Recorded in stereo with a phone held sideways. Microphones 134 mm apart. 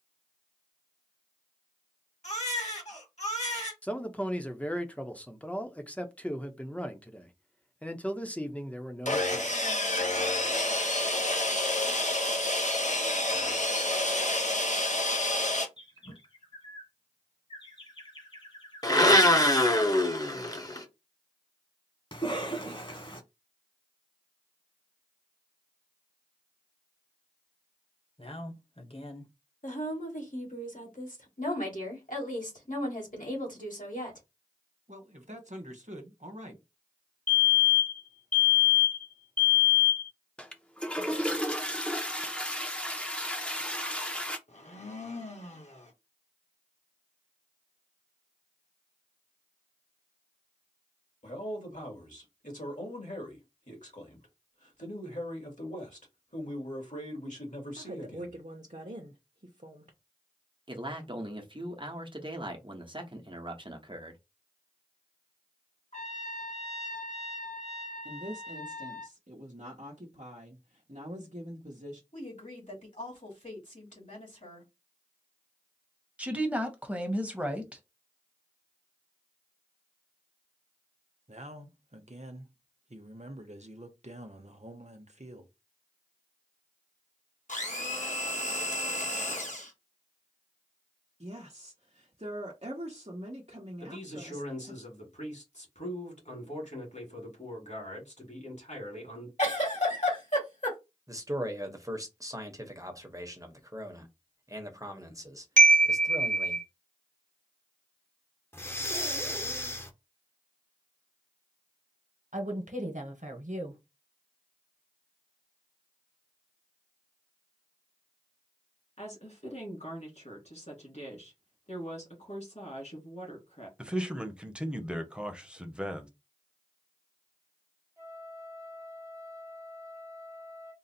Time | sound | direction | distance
2.2 | a baby crying | 60° left (ahead or behind) | 1.5 m
3.8 | a man speaking | 10° left (ahead or behind) | 0.6 m
9.1 | sawing | 60° left (ahead or behind) | 0.8 m
15.8 | a bird | 40° left (ahead or behind) | 1.9 m
18.8 | a blender | 25° left (ahead or behind) | 0.7 m
22.1 | a cough | 40° left (ahead or behind) | 1.2 m
28.2 | a man speaking | 45° left (ahead or behind) | 1.0 m
29.6 | a woman speaking | 80° left | 1.5 m
31.4 | a woman speaking | 85° left | 2 m
34.9 | a man speaking | 65° right (ahead or behind) | 1.1 m
37.3 | a fire alarm | 35° right (ahead or behind) | 1.5 m
40.4 | a toilet flushing | 10° left (ahead or behind) | 0.6 m
44.5 | a blender | 55° left (ahead or behind) | 1.0 m
51.2 | a man speaking | 70° left (ahead or behind) | 1.9 m
57.8 | a woman speaking | 60° right (ahead or behind) | 0.7 m
60.7 | a man speaking | 40° right (ahead or behind) | 0.9 m
65.9 | a trumpet | 70° left (ahead or behind) | 1.9 m
68.0 | a woman speaking | 65° right (ahead or behind) | 0.8 m
72.1 | a woman speaking | 65° left (ahead or behind) | 2.5 m
76.2 | a woman speaking | 10° right (ahead or behind) | 0.9 m
81.3 | a man speaking | 60° right (ahead or behind) | 0.8 m
87.5 | a blender | 65° left (ahead or behind) | 1.0 m
91.2 | a woman speaking | 50° right (ahead or behind) | 0.9 m
93.8 | a man speaking | 65° left (ahead or behind) | 2 m
99.4 | a giggle | 60° left (ahead or behind) | 1.8 m
101.1 | a man speaking | 25° right (ahead or behind) | 1.0 m
105.6 | a chime | 75° right (ahead or behind) | 0.9 m
108.5 | breathing | 15° left (ahead or behind) | 0.6 m
112.3 | a woman speaking | 70° right (ahead or behind) | 1.1 m
119.0 | a woman speaking | 60° left (ahead or behind) | 2 m
123.8 | a man speaking | 5° right (ahead or behind) | 0.7 m
128.0 | a flute | 25° right (ahead or behind) | 1.0 m